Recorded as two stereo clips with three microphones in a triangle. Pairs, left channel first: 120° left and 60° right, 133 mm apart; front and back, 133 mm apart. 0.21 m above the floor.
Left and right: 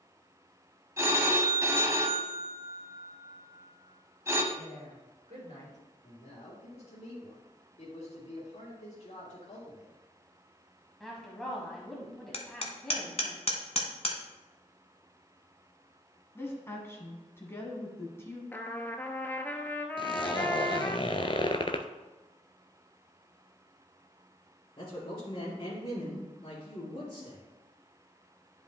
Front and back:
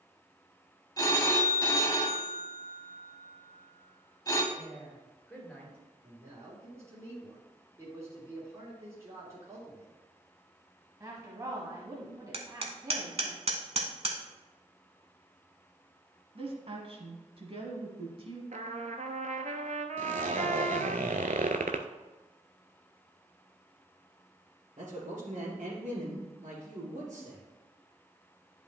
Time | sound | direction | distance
1.0 | a phone ringing | 20° right | 0.9 m
4.5 | a woman speaking | 80° right | 3.5 m
6.0 | a man speaking | 120° left | 2.5 m
11.0 | a woman speaking | 155° right | 1.2 m
12.3 | hammering | 150° left | 1.1 m
16.4 | a woman speaking | 175° right | 1.5 m
18.5 | a trumpet | 165° right | 0.6 m
20.0 | a zipper | 170° left | 0.6 m
24.8 | a man speaking | 165° left | 3 m